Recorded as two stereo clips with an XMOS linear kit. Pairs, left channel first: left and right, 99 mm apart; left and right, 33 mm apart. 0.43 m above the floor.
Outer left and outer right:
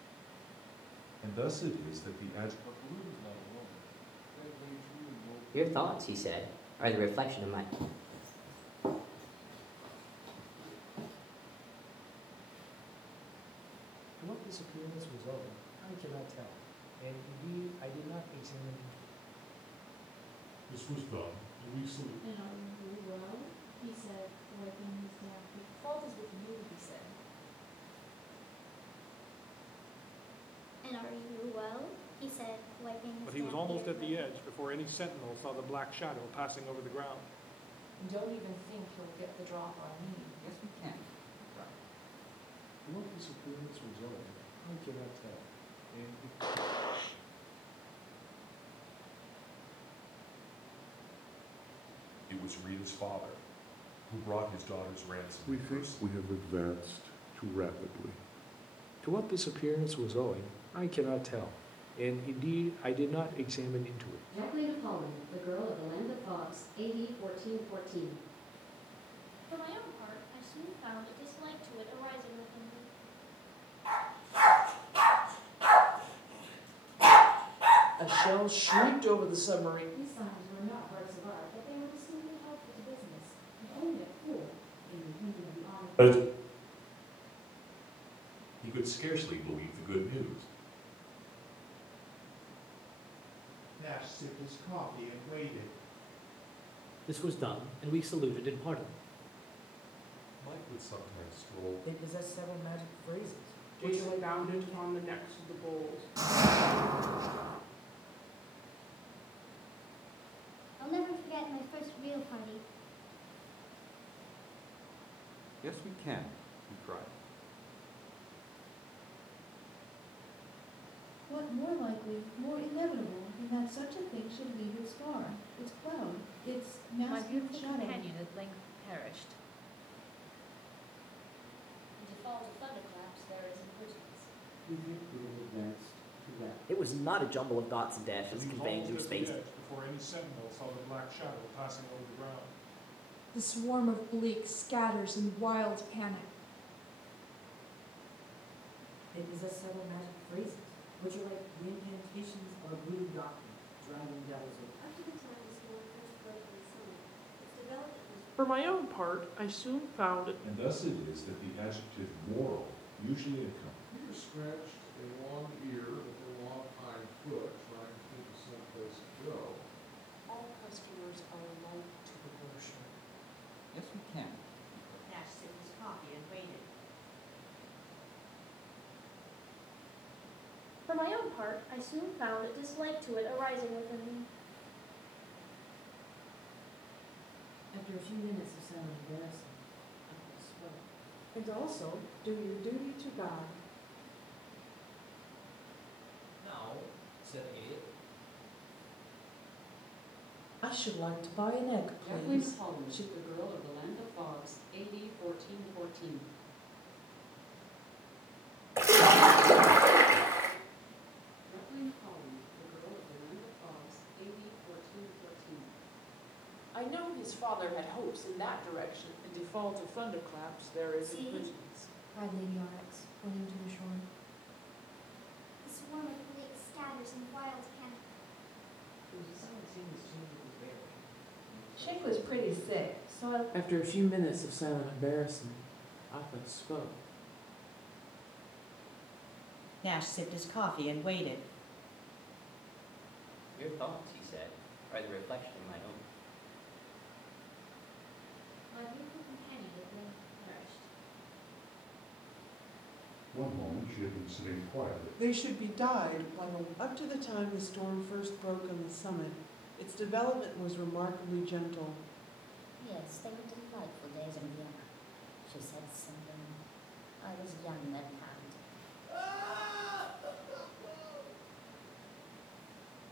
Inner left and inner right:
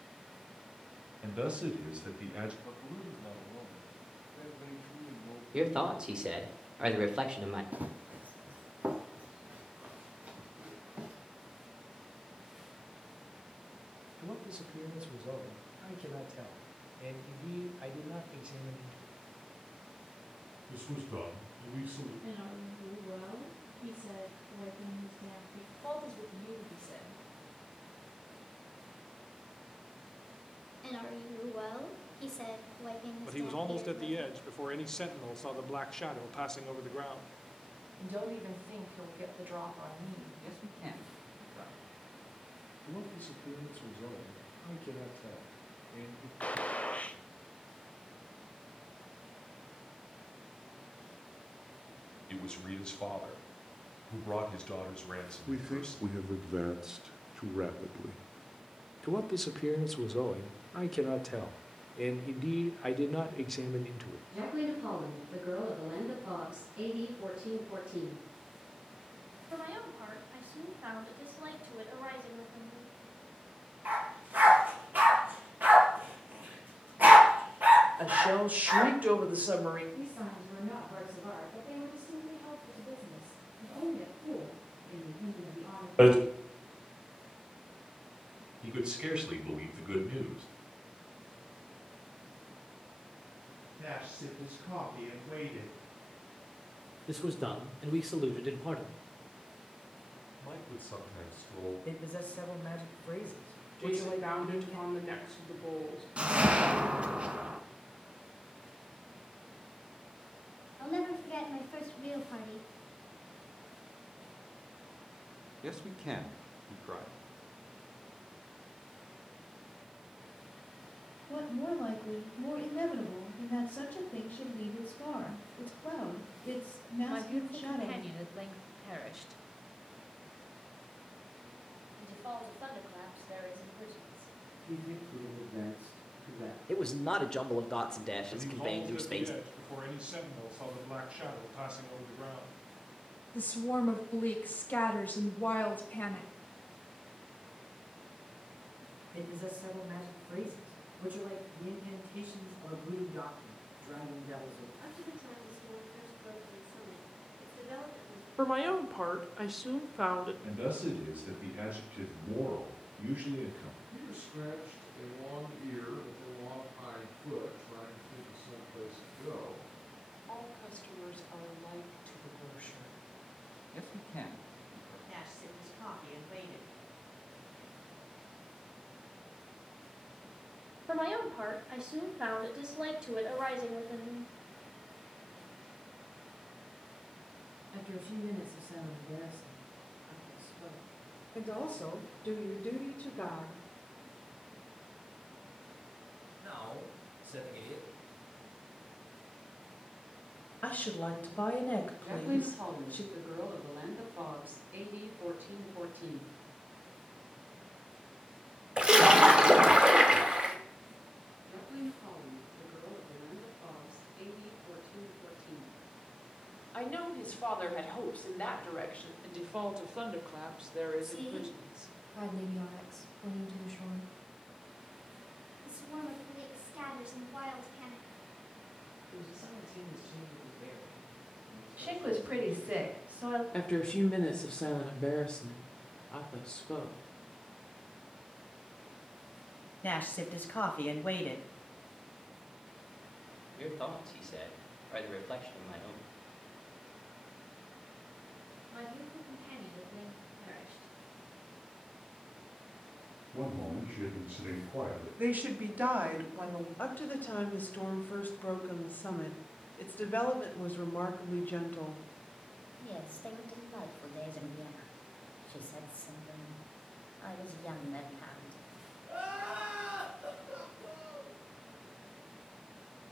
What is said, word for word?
And thus it is that the adjective. Your thoughts, he said, are the reflection of my... What this appearance was of, I cannot tell, and indeed I did not examine it. This was done a week ago. And are you well? He said, wiping his back. The fault is with you, he said. And are you well? He said, wiping his But he was almost at the edge before any sentinel saw the black shadow passing over the ground. Don't even think he'll get the drop on me. Yes, we can. What this appearance was of, I cannot tell. And it was Rita's father who brought his daughter's ransom. We think we have advanced too rapidly. To what this appearance was owing, I cannot tell. And indeed, I did not examine into it. Jacqueline of Holland, the girl of the land of Hobbs, A D fourteen fourteen. For my own part, I soon found a dislike to it arising within me. A shell shrieked over the submarine. These signs were not works of art, but they were distinctly helpful to business, and only a fool in the thinking of the honor. But he could scarcely believe the good news. Nash sipped his coffee and waited. This was done, and we saluted and parted. Mike would sometimes stroll. They possess several magic phrases. Jason bounded on the necks of the bulls. I'll never forget my first real party. Yes, we can, he cried. What more likely, more inevitable, than that such a thing should leave its scar, its cloud, its mask of shadow? My companion at length perished. In the fall of thunderclaps, there is emergence. We think we will advance to that. It was not a jumble of dots and dashes conveying through space. Before any sentinel saw the black shadow passing over the ground. The swarm of bleaks scatters in wild panic. They possess several magic phrases, which are like the incantations of a voodoo doctor, driving devils away. For my own part, I soon found it. And thus it is that the adjective moral usually accompanies. Peter scratched a long ear with a long hind foot, trying to think of some place to go. All customers are alike to the grocer. Yes, we can. Nash sipped his coffee and waited. For my own part, I soon found a dislike to it arising within me. After a few minutes of sound embarrassing, I spoke. And also, doing your duty to God. No, said the idiot. I should like to buy an egg, please. Jacqueline of Holland, the girl of the land of Fogs, A D fourteen fourteen. I know his father had hopes in that direction. In default of thunderclaps, there is See? imprisonment. Cried Lady Aurex, pointing to the shore. The swarm of bleaks scatters in wild panic. There was a simultaneous change of his bearing. Shank was pretty sick, so I... After a few minutes of silent embarrassment, Athos spoke. Nash sipped his coffee and waited. Your thoughts, he said, are the reflection of my own. My beautiful companion had been perished. One moment she had been sitting quietly. They should be died when up to the time the storm first broke on the summit, its development was remarkably gentle. Yes, they were delightful days in Vienna, she said simply. I was young then, and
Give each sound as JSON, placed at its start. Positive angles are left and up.
{"t": 1.2, "sound": "a man speaking", "side_deg": -40, "distance_m": 1.9}
{"t": 2.6, "sound": "a man speaking", "side_deg": 70, "distance_m": 2.5}
{"t": 5.5, "sound": "a man speaking", "side_deg": -30, "distance_m": 1.5}
{"t": 7.7, "sound": "running footsteps", "side_deg": -60, "distance_m": 0.7}
{"t": 14.2, "sound": "a man speaking", "side_deg": -35, "distance_m": 2.5}
{"t": 20.7, "sound": "a man speaking", "side_deg": -70, "distance_m": 4.0}
{"t": 22.2, "sound": "a woman speaking", "side_deg": -55, "distance_m": 6.0}
{"t": 25.7, "sound": "a woman speaking", "side_deg": 30, "distance_m": 1.7}
{"t": 30.8, "sound": "a woman speaking", "side_deg": 15, "distance_m": 1.8}
{"t": 33.2, "sound": "a man speaking", "side_deg": 15, "distance_m": 0.8}
{"t": 38.0, "sound": "a woman speaking", "side_deg": -70, "distance_m": 2.5}
{"t": 40.4, "sound": "a man speaking", "side_deg": -30, "distance_m": 3.0}
{"t": 42.8, "sound": "a man speaking", "side_deg": 60, "distance_m": 2.0}
{"t": 46.4, "sound": "a gunshot", "side_deg": 45, "distance_m": 0.7}
{"t": 52.3, "sound": "a man speaking", "side_deg": 25, "distance_m": 2.5}
{"t": 55.5, "sound": "a man speaking", "side_deg": -15, "distance_m": 0.9}
{"t": 59.0, "sound": "a man speaking", "side_deg": 5, "distance_m": 0.8}
{"t": 64.3, "sound": "a woman speaking", "side_deg": -50, "distance_m": 4.5}
{"t": 69.5, "sound": "a woman speaking", "side_deg": -60, "distance_m": 3.0}
{"t": 73.8, "sound": "a dog barking", "side_deg": -60, "distance_m": 4.5}
{"t": 78.0, "sound": "a woman speaking", "side_deg": -50, "distance_m": 2.0}
{"t": 79.9, "sound": "a woman speaking", "side_deg": -40, "distance_m": 5.5}
{"t": 86.0, "sound": "hammering", "side_deg": -25, "distance_m": 1.9}
{"t": 88.6, "sound": "a man speaking", "side_deg": -30, "distance_m": 4.0}
{"t": 93.8, "sound": "a man speaking", "side_deg": -45, "distance_m": 7.5}
{"t": 97.1, "sound": "a man speaking", "side_deg": 0, "distance_m": 1.1}
{"t": 100.4, "sound": "a man speaking", "side_deg": 65, "distance_m": 3.0}
{"t": 101.8, "sound": "a man speaking", "side_deg": 50, "distance_m": 2.0}
{"t": 103.8, "sound": "a woman speaking", "side_deg": 10, "distance_m": 2.5}
{"t": 106.2, "sound": "a whoosh", "side_deg": -40, "distance_m": 1.2}
{"t": 110.8, "sound": "a woman speaking", "side_deg": 50, "distance_m": 2.5}
{"t": 115.6, "sound": "a man speaking", "side_deg": -20, "distance_m": 1.1}
{"t": 121.3, "sound": "a woman speaking", "side_deg": 60, "distance_m": 2.5}
{"t": 127.1, "sound": "a woman speaking", "side_deg": -5, "distance_m": 1.5}
{"t": 132.0, "sound": "a woman speaking", "side_deg": -70, "distance_m": 3.0}
{"t": 134.7, "sound": "a man speaking", "side_deg": -70, "distance_m": 7.5}
{"t": 136.7, "sound": "a man speaking", "side_deg": 20, "distance_m": 1.1}
{"t": 138.3, "sound": "a man speaking", "side_deg": -35, "distance_m": 3.0}
{"t": 143.3, "sound": "a woman speaking", "side_deg": 60, "distance_m": 2.0}
{"t": 149.1, "sound": "a man speaking", "side_deg": -55, "distance_m": 5.5}
{"t": 154.8, "sound": "a woman speaking", "side_deg": -50, "distance_m": 5.0}
{"t": 158.4, "sound": "a woman speaking", "side_deg": -5, "distance_m": 1.0}
{"t": 160.4, "sound": "a man speaking", "side_deg": -55, "distance_m": 7.5}
{"t": 163.9, "sound": "a man speaking", "side_deg": -75, "distance_m": 5.0}
{"t": 170.3, "sound": "a woman speaking", "side_deg": 45, "distance_m": 2.5}
{"t": 173.7, "sound": "a man speaking", "side_deg": 70, "distance_m": 2.0}
{"t": 175.1, "sound": "a man speaking", "side_deg": -25, "distance_m": 3.0}
{"t": 180.9, "sound": "a woman speaking", "side_deg": -25, "distance_m": 1.7}
{"t": 187.7, "sound": "a woman speaking", "side_deg": -60, "distance_m": 5.0}
{"t": 191.3, "sound": "a woman speaking", "side_deg": 50, "distance_m": 1.6}
{"t": 196.4, "sound": "a man speaking", "side_deg": -75, "distance_m": 5.5}
{"t": 200.6, "sound": "a woman speaking", "side_deg": 55, "distance_m": 2.5}
{"t": 202.0, "sound": "a woman speaking", "side_deg": -70, "distance_m": 3.0}
{"t": 208.8, "sound": "a splash", "side_deg": -30, "distance_m": 1.7}
{"t": 211.5, "sound": "a woman speaking", "side_deg": -35, "distance_m": 4.5}
{"t": 216.7, "sound": "a woman speaking", "side_deg": 45, "distance_m": 2.5}
{"t": 219.2, "sound": "a woman speaking", "side_deg": -25, "distance_m": 1.5}
{"t": 221.0, "sound": "a woman speaking", "side_deg": 5, "distance_m": 2.5}
{"t": 225.6, "sound": "a woman speaking", "side_deg": -35, "distance_m": 4.0}
{"t": 229.1, "sound": "a man speaking", "side_deg": -35, "distance_m": 3.5}
{"t": 231.8, "sound": "a woman speaking", "side_deg": -50, "distance_m": 2.5}
{"t": 233.5, "sound": "a woman speaking", "side_deg": 25, "distance_m": 1.2}
{"t": 239.8, "sound": "a man speaking", "side_deg": 65, "distance_m": 1.9}
{"t": 243.6, "sound": "a man speaking", "side_deg": 20, "distance_m": 2.5}
{"t": 248.7, "sound": "a woman speaking", "side_deg": -45, "distance_m": 6.0}
{"t": 253.3, "sound": "a man speaking", "side_deg": -70, "distance_m": 4.0}
{"t": 255.2, "sound": "a woman speaking", "side_deg": -60, "distance_m": 2.0}
{"t": 256.8, "sound": "a woman speaking", "side_deg": 65, "distance_m": 1.9}
{"t": 262.8, "sound": "a woman speaking", "side_deg": 50, "distance_m": 2.5}
{"t": 269.1, "sound": "crying", "side_deg": -40, "distance_m": 5.5}